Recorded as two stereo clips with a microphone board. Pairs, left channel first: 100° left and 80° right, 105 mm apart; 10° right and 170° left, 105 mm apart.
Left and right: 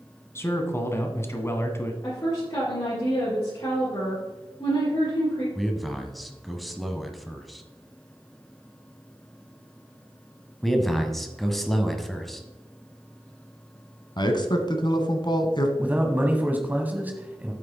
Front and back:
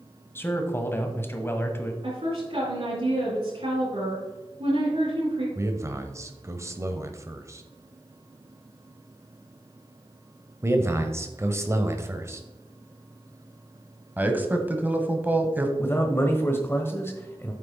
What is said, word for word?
Sir, called out Mister Weller to it. I first got an idea of its caliber when I heard him pre- We advise, go slow at first. We advise, go slow at first. I expect the telephone Paul if... Without money for his classes,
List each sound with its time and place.
0.3 s a man speaking: 45° left, 1.5 m
2.0 s a woman speaking: 150° left, 5 m
5.5 s a man speaking: 170° right, 1.1 m
10.6 s a man speaking: 175° right, 1.2 m
14.2 s a man speaking: 100° left, 1.3 m
15.8 s a man speaking: 35° right, 1.1 m